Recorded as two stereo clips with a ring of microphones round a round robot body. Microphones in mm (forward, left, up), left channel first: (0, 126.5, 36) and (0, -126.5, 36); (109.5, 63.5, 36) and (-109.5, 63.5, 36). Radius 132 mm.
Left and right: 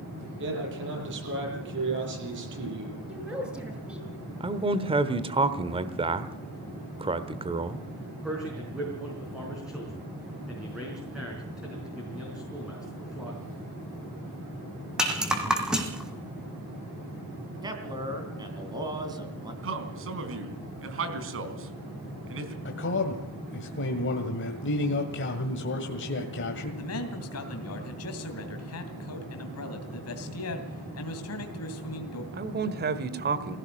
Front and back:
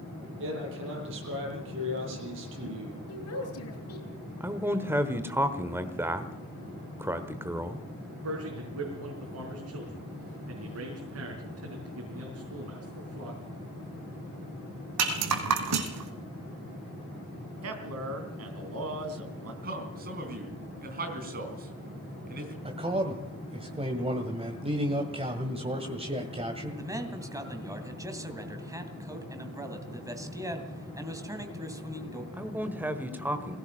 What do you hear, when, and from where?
0.4 s a man speaking: 135° right, 8.5 m
3.1 s a woman speaking: 5° right, 6.5 m
4.4 s a man speaking: 115° right, 1.2 m
8.2 s a man speaking: straight behind, 4.5 m
15.0 s a rattle: straight behind, 3 m
17.6 s a man speaking: 165° right, 2.5 m
19.6 s a man speaking: 125° right, 3.5 m
22.6 s a man speaking: 120° left, 1.9 m
26.8 s a man speaking: 105° left, 2.5 m
32.3 s a man speaking: 100° right, 1.5 m